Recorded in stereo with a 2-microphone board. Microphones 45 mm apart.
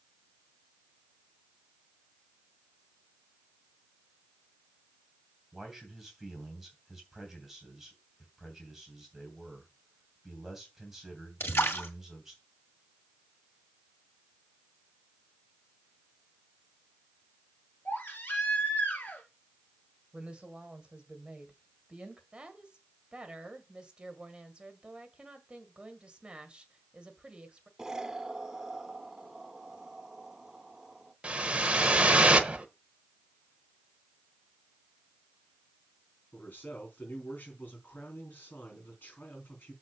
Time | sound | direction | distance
5.5 | a man speaking | 5° right (ahead or behind) | 3 m
11.4 | a splash | 65° left (ahead or behind) | 2.5 m
17.9 | a baby crying | 45° left (ahead or behind) | 3.5 m
20.1 | a woman speaking | 20° right (ahead or behind) | 2 m
22.3 | a woman speaking | 20° right (ahead or behind) | 1.5 m
27.8 | an explosion | 10° right (ahead or behind) | 0.8 m
31.2 | a whoosh | 25° right (ahead or behind) | 1.1 m
36.3 | a man speaking | 45° left (ahead or behind) | 4 m